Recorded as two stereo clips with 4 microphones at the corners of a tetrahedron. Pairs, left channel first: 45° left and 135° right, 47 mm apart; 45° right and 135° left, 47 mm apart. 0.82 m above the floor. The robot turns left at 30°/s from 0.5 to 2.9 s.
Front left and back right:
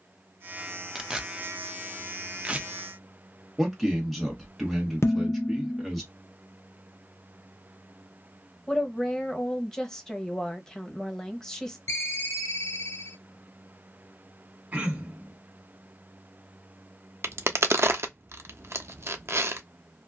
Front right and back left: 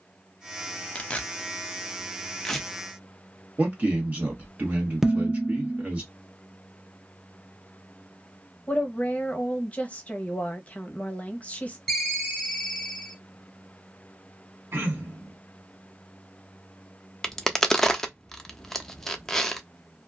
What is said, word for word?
What game's up? demanded Fledgeby as... What a rare old jester you are, Count Marlanx. She's...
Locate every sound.
0.9 s tearing paper: 75° right, 0.5 m; by 2.7 s 125° right, 0.5 m
3.6 s a man speaking: 130° left, 1.2 m
5.0 s dishes clattering: 55° left, 0.5 m
8.7 s a woman speaking: 25° right, 0.8 m
11.9 s a ringtone: 40° left, 1.1 m
14.7 s throat clearing: 170° left, 1.5 m
17.2 s a crack: 125° right, 0.5 m